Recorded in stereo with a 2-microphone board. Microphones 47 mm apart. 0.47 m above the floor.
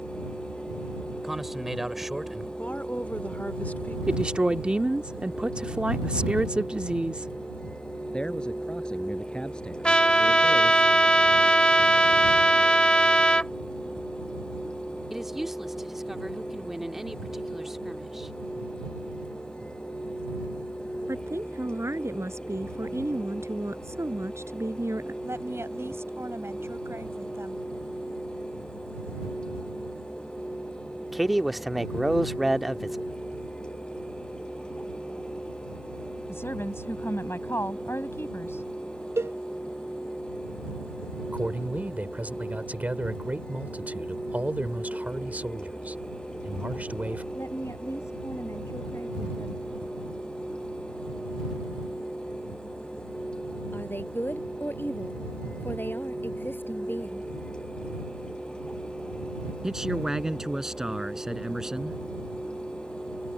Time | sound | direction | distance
1.2 | a man speaking | 5° right (ahead or behind) | ?
2.6 | a woman speaking | 35° left (ahead or behind) | ?
4.1 | a woman speaking | 20° right (ahead or behind) | ?
8.1 | a man speaking | 15° left (ahead or behind) | ?
9.8 | a trumpet | 20° left (ahead or behind) | ?
15.1 | a woman speaking | 5° right (ahead or behind) | ?
21.1 | a woman speaking | 75° right (ahead or behind) | ?
25.2 | a woman speaking | 65° right (ahead or behind) | ?
31.1 | a man speaking | centre (ahead or behind) | ?
36.3 | a woman speaking | 65° left (ahead or behind) | ?
39.2 | a cowbell | 75° right (ahead or behind) | ?
41.3 | a man speaking | 35° right (ahead or behind) | ?
47.3 | a woman speaking | 80° left | ?
53.7 | a woman speaking | 45° left (ahead or behind) | ?
59.6 | a man speaking | 10° right (ahead or behind) | ?